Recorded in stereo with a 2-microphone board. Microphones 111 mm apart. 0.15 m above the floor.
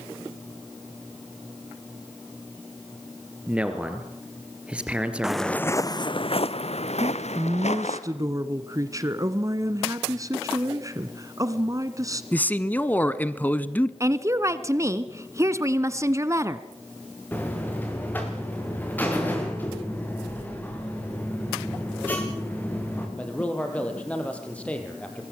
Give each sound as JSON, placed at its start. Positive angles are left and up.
{"t": 3.5, "sound": "a man speaking", "side_deg": -10, "distance_m": 3.0}
{"t": 5.2, "sound": "footsteps", "side_deg": -5, "distance_m": 0.7}
{"t": 7.0, "sound": "a woman speaking", "side_deg": -30, "distance_m": 1.4}
{"t": 12.3, "sound": "a man speaking", "side_deg": 15, "distance_m": 1.1}
{"t": 14.0, "sound": "a woman speaking", "side_deg": -25, "distance_m": 1.2}
{"t": 17.3, "sound": "a buzzer", "side_deg": 15, "distance_m": 6.0}
{"t": 23.2, "sound": "a man speaking", "side_deg": 10, "distance_m": 4.5}